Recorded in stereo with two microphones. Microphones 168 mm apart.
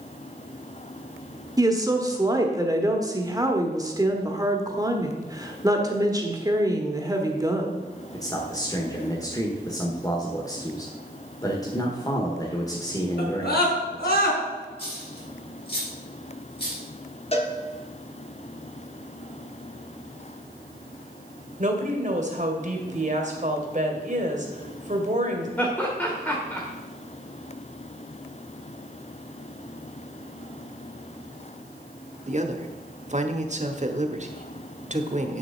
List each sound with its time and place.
1.6 s a woman speaking: 20° right (ahead or behind), 1.3 m
8.1 s a man speaking: 20° left (ahead or behind), 1.5 m
13.2 s a scream: 75° left (ahead or behind), 4 m
14.8 s a dropped coin: 75° left (ahead or behind), 4.5 m
17.3 s a cowbell: 40° left (ahead or behind), 2.5 m
21.6 s a woman speaking: 45° right (ahead or behind), 1.8 m
25.6 s laughter: 10° left (ahead or behind), 1.3 m
32.3 s a man speaking: 45° right (ahead or behind), 1.1 m